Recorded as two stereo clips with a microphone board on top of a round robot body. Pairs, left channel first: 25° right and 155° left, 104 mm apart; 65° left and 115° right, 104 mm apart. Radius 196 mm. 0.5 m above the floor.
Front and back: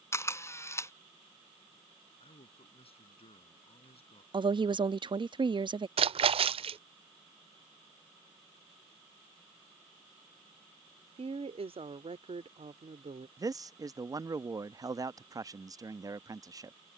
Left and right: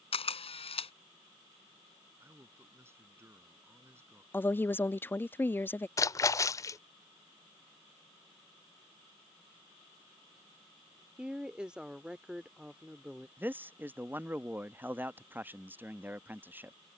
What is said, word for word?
although he was only twenty-three years of age. Here is our record of nobility. This is the one reward held out to Prussians during their apprenticeship.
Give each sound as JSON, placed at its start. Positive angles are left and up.
{"t": 0.1, "sound": "a camera shutter", "azimuth_deg": 40}
{"t": 2.2, "sound": "a man speaking", "azimuth_deg": -45}
{"t": 4.3, "sound": "a woman speaking", "azimuth_deg": 135}
{"t": 6.0, "sound": "a splash", "azimuth_deg": 130}
{"t": 11.2, "sound": "a woman speaking", "azimuth_deg": 165}
{"t": 13.4, "sound": "a man speaking", "azimuth_deg": -175}